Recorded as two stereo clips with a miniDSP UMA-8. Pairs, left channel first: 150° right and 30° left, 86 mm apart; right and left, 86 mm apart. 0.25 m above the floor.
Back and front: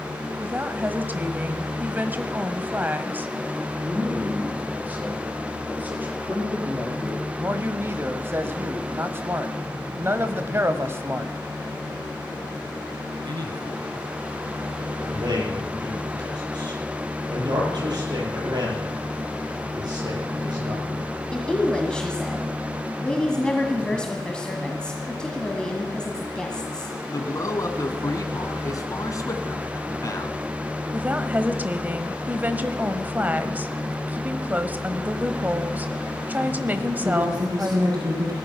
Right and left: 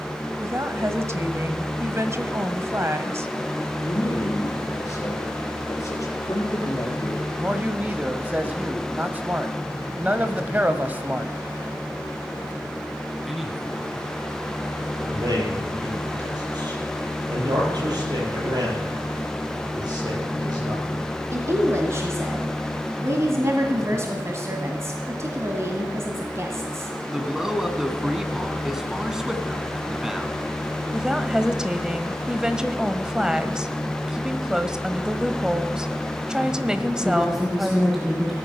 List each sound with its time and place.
0.4 s a woman speaking: 75° left, 1.2 m
3.8 s a man speaking: 40° right, 5 m
7.4 s a man speaking: 40° left, 1.1 m
13.3 s a man speaking: straight ahead, 3 m
15.0 s a man speaking: 60° left, 7.5 m
21.3 s a woman speaking: 135° left, 1.6 m
27.1 s a man speaking: 175° left, 1.9 m
30.9 s a woman speaking: 25° left, 1.0 m
37.0 s a woman speaking: straight ahead, 3 m